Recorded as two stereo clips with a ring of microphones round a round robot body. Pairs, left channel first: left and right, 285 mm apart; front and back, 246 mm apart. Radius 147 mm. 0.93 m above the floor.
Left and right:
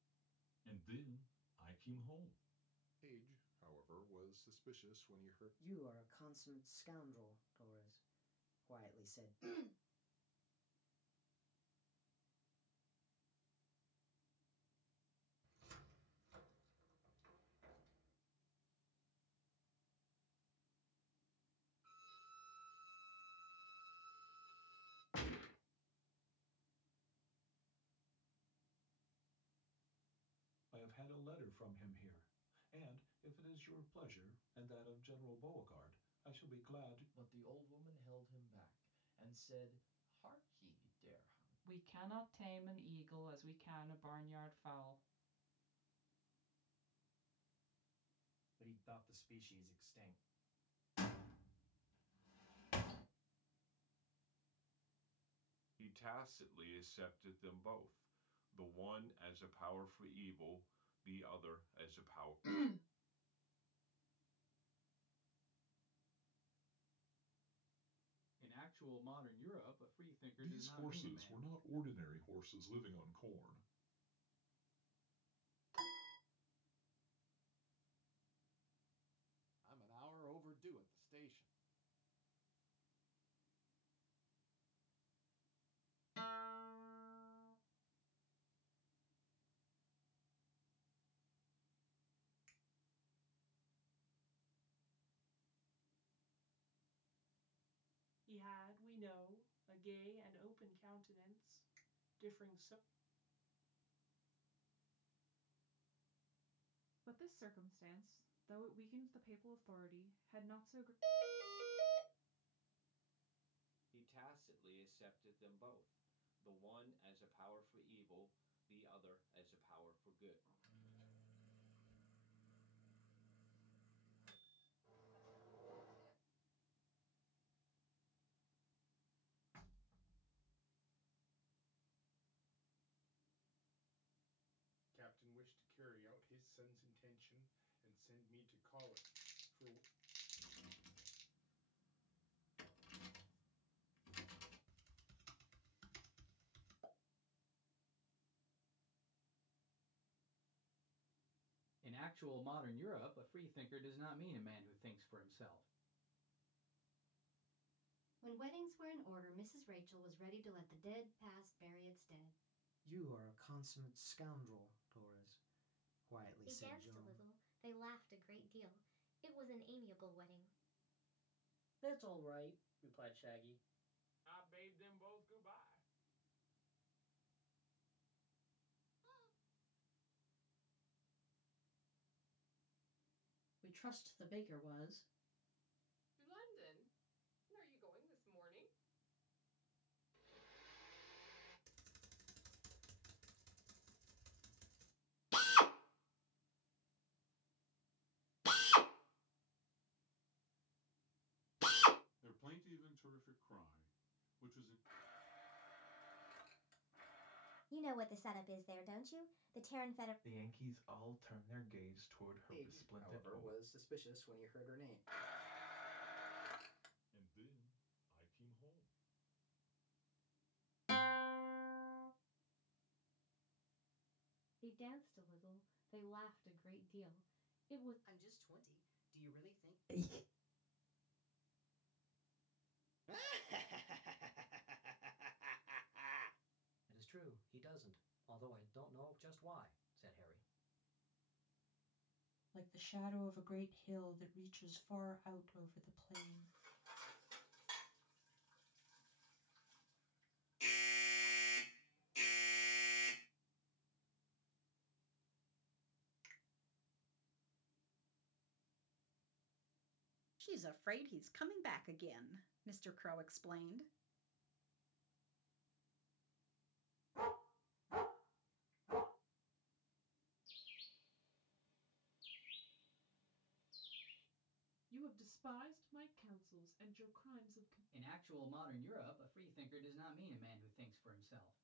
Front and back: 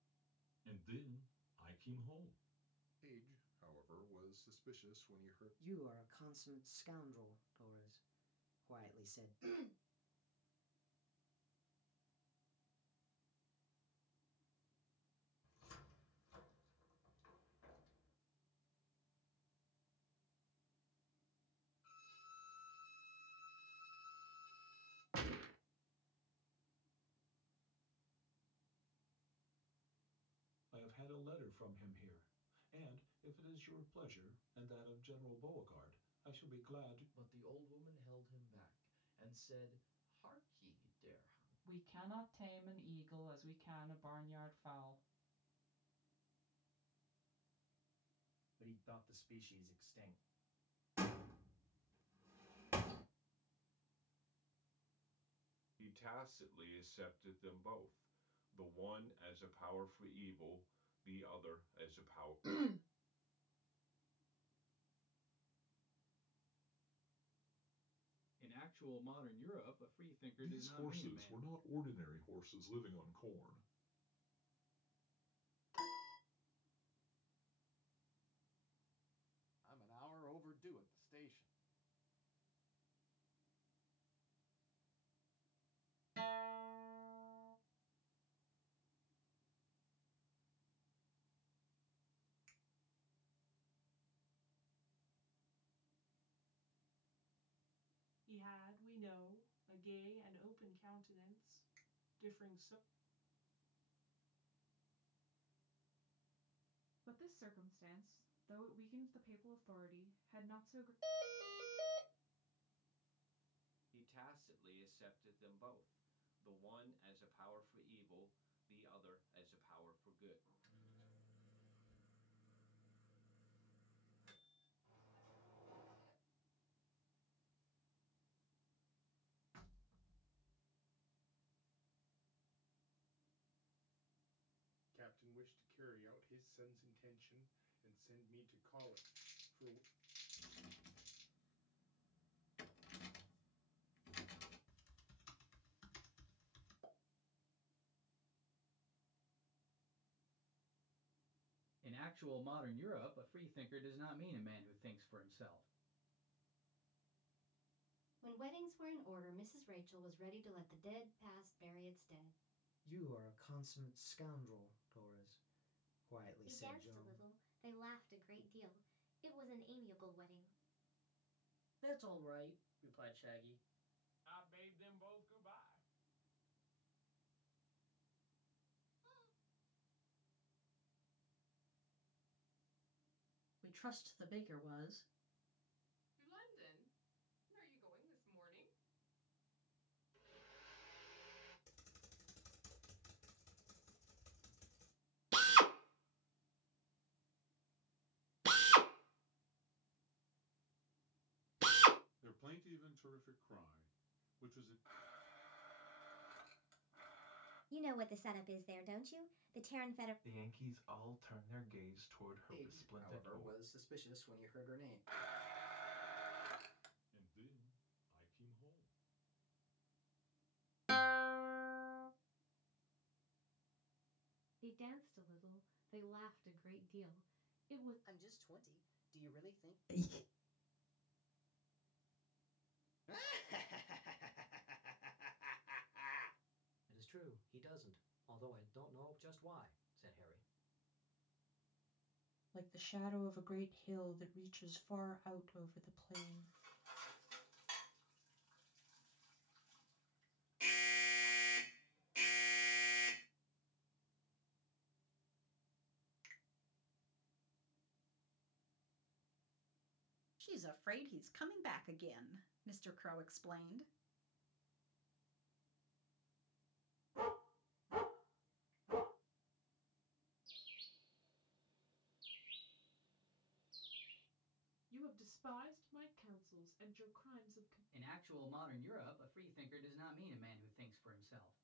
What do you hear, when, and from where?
0.7 s a man speaking: 175° left, 2.5 m
3.0 s a man speaking: 145° right, 0.7 m
5.6 s a man speaking: 170° left, 0.9 m
9.4 s throat clearing: straight behind, 1.6 m
15.4 s a cupboard door: 35° right, 0.7 m
21.8 s a violin: 5° right, 0.6 m
25.1 s a gunshot: 145° left, 0.8 m
30.7 s a man speaking: 175° left, 2 m
37.1 s a man speaking: 155° right, 1.7 m
41.6 s a woman speaking: 105° right, 0.9 m
48.6 s a man speaking: straight behind, 1.4 m
51.0 s a door slam: 100° left, 0.8 m
55.8 s a man speaking: 130° right, 0.8 m
62.4 s throat clearing: 105° left, 0.9 m
68.4 s a man speaking: 20° left, 1.0 m
70.4 s a man speaking: 70° right, 0.8 m
75.7 s a piano: 30° right, 0.9 m
79.6 s a man speaking: 70° right, 0.6 m
86.2 s a guitar: 125° left, 1.1 m
92.5 s a finger snap: 175° right, 1.4 m
98.3 s a woman speaking: 140° right, 1.6 m
101.8 s a finger snap: 160° right, 1.3 m
107.1 s a woman speaking: 135° right, 0.5 m
111.0 s a doorbell: 120° right, 1.3 m
113.9 s a man speaking: 160° right, 0.9 m
120.5 s a microwave: 130° right, 0.8 m
124.8 s a microwave: 175° left, 2 m
129.5 s knocking: 175° right, 1.5 m
134.9 s a man speaking: 175° right, 1.6 m
138.8 s crumpling: 120° right, 1.0 m
140.4 s a rattle: 45° left, 0.6 m
144.7 s typing on a keyboard: 35° right, 0.8 m
146.8 s a pop: 145° right, 1.2 m
151.8 s a man speaking: 155° right, 0.8 m
158.2 s a woman speaking: 155° right, 1.7 m
162.8 s a man speaking: 50° right, 0.7 m
166.5 s a woman speaking: 135° right, 0.9 m
171.8 s a man speaking: 175° left, 1.3 m
174.2 s a woman speaking: straight behind, 2 m
179.0 s a squeak: 145° right, 1.5 m
183.6 s a woman speaking: 155° left, 1.7 m
186.2 s a woman speaking: straight behind, 2 m
190.1 s a blender: 175° left, 1.9 m
191.7 s typing on a keyboard: 55° right, 0.7 m
195.3 s a drill: 135° left, 0.7 m
202.2 s a man speaking: 155° left, 1.4 m
204.8 s a blender: 150° left, 1.6 m
207.7 s a woman speaking: 160° left, 0.6 m
210.2 s a man speaking: 175° left, 2.0 m
212.5 s a man speaking: 170° left, 1.5 m
215.1 s a blender: straight behind, 0.6 m
217.1 s a man speaking: 170° left, 2.5 m
220.9 s a guitar: 95° left, 0.8 m
224.6 s a woman speaking: 160° left, 0.8 m
228.1 s a man speaking: 75° left, 0.9 m
229.9 s breathing: 5° right, 0.6 m
233.1 s laughter: 35° right, 0.6 m
236.9 s a man speaking: 145° right, 1.0 m
242.5 s a woman speaking: 75° left, 1.1 m
246.1 s dishes clattering: 165° right, 1.5 m
250.6 s an alarm: 105° left, 1.5 m
256.2 s a finger snap: 155° right, 1.0 m
260.4 s a woman speaking: 145° right, 0.5 m
267.1 s a dog barking: 170° left, 2.5 m
270.5 s a bird: 105° left, 0.6 m
274.9 s a woman speaking: 155° right, 2.0 m
277.9 s a man speaking: 155° right, 2 m